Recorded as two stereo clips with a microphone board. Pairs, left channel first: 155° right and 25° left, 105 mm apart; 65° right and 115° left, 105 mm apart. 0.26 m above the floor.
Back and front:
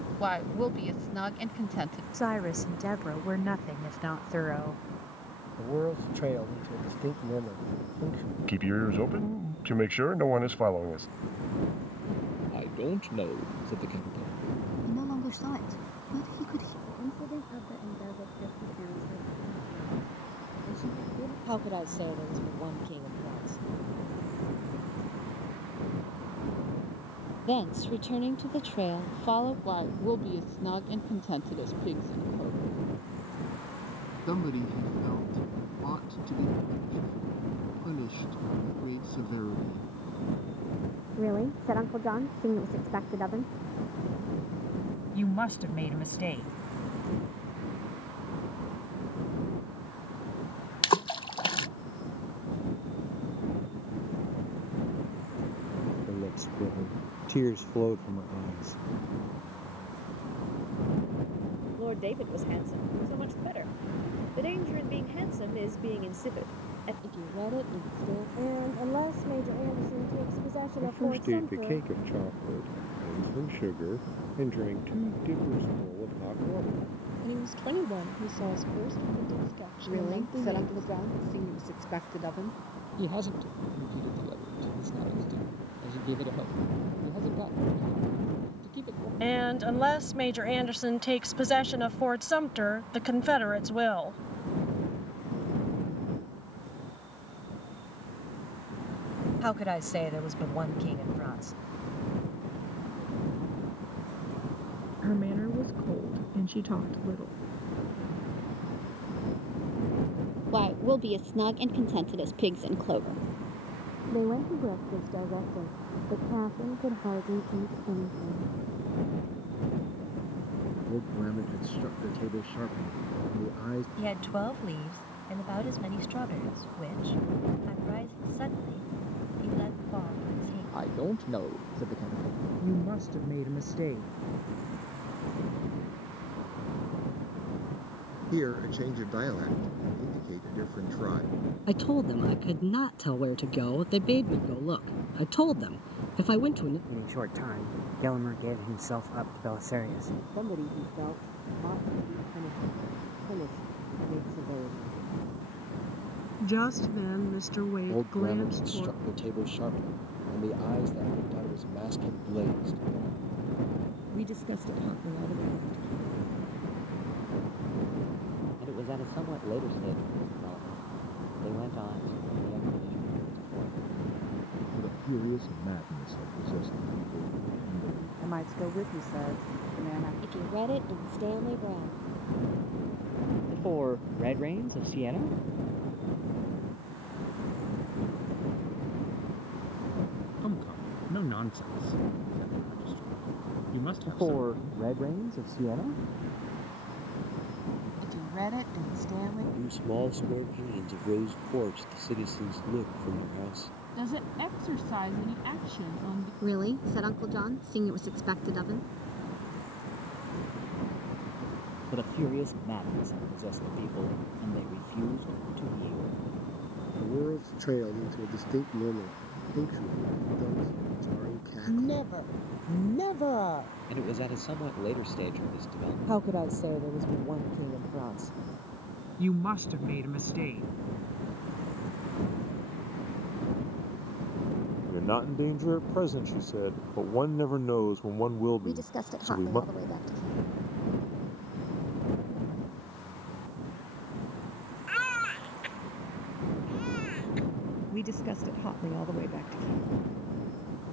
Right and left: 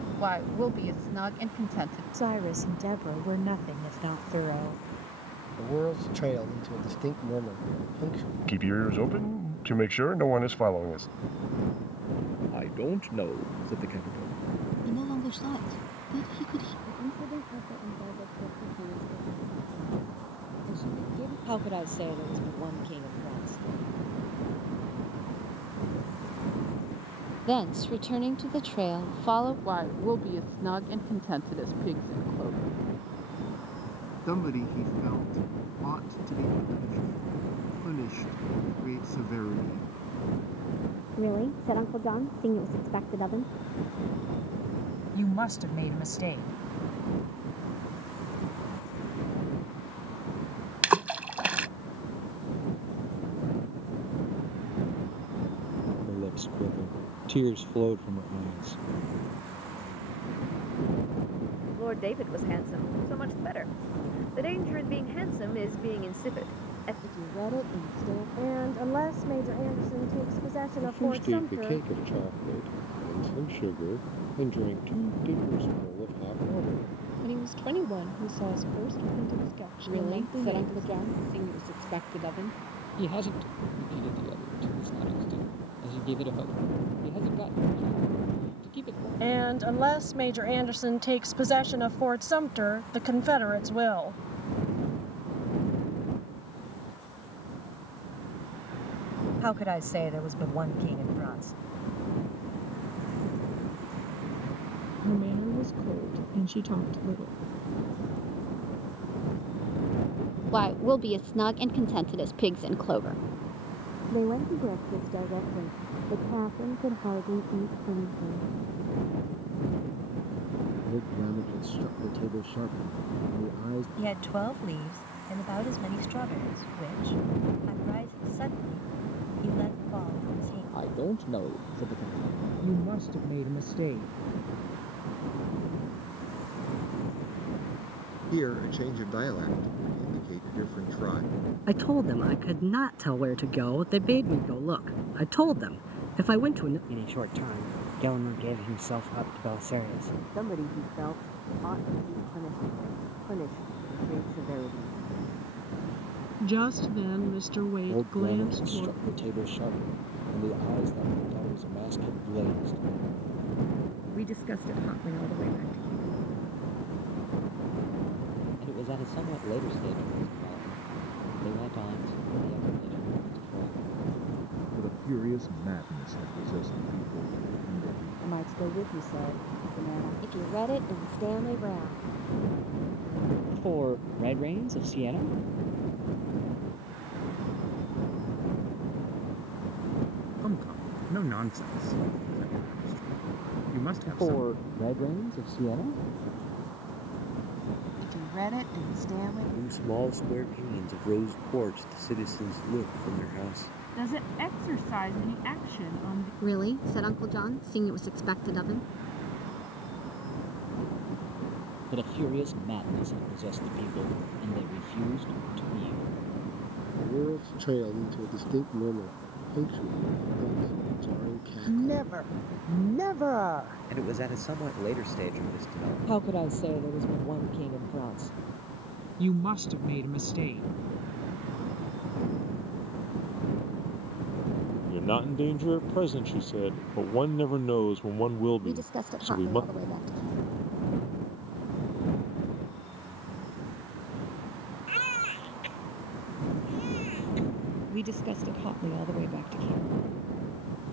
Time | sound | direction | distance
0.2 | a woman speaking | 120° left | ?
2.1 | a woman speaking | 115° left | ?
5.6 | a man speaking | 30° left | ?
8.5 | a man speaking | 20° right | ?
12.5 | a man speaking | 135° right | ?
14.9 | a woman speaking | 100° right | ?
16.9 | a woman speaking | 140° left | ?
21.5 | a woman speaking | 70° left | ?
27.5 | a woman speaking | 150° right | ?
29.6 | a woman speaking | 175° right | ?
34.3 | a man speaking | 125° right | ?
41.2 | a woman speaking | 40° right | ?
45.1 | a woman speaking | 95° right | ?
50.8 | a splash | 175° right | ?
56.1 | a man speaking | 140° left | ?
61.8 | a woman speaking | 10° left | ?
67.0 | a woman speaking | 10° right | ?
68.4 | a woman speaking | 50° left | ?
70.8 | a man speaking | 45° right | ?
77.2 | a woman speaking | 70° left | ?
79.9 | a woman speaking | 140° left | ?
83.0 | a man speaking | 30° right | ?
89.2 | a woman speaking | 110° left | ?
99.4 | a woman speaking | 110° left | ?
105.0 | a woman speaking | 100° left | ?
110.5 | a woman speaking | 10° left | ?
114.1 | a woman speaking | 70° left | ?
120.9 | a man speaking | 125° left | ?
124.0 | a woman speaking | 105° right | ?
130.7 | a man speaking | 75° right | ?
132.6 | a woman speaking | 80° left | ?
138.3 | a man speaking | 25° right | ?
141.7 | a man speaking | straight behind | ?
146.9 | a man speaking | 85° left | ?
150.3 | a man speaking | 45° left | ?
156.4 | a woman speaking | 145° left | ?
157.9 | a man speaking | 110° left | ?
164.1 | a woman speaking | 5° left | ?
168.6 | a man speaking | 50° right | ?
174.8 | a man speaking | 165° left | ?
178.2 | a woman speaking | 60° right | ?
180.2 | a woman speaking | 10° left | ?
183.5 | a man speaking | 100° left | ?
190.4 | a man speaking | 165° left | ?
194.1 | a man speaking | 40° right | ?
198.0 | a woman speaking | 65° left | ?
199.6 | a man speaking | straight ahead | ?
204.0 | a woman speaking | 5° right | ?
206.4 | a woman speaking | 25° right | ?
211.9 | a man speaking | 135° left | ?
217.0 | a man speaking | 145° left | ?
221.7 | a woman speaking | straight behind | ?
223.9 | a man speaking | 175° left | ?
226.1 | a woman speaking | 35° right | ?
229.2 | a woman speaking | 95° left | ?
234.9 | a man speaking | 95° right | ?
238.6 | a woman speaking | 150° left | ?
244.9 | a baby crying | 75° right | ?
247.9 | a woman speaking | 135° left | ?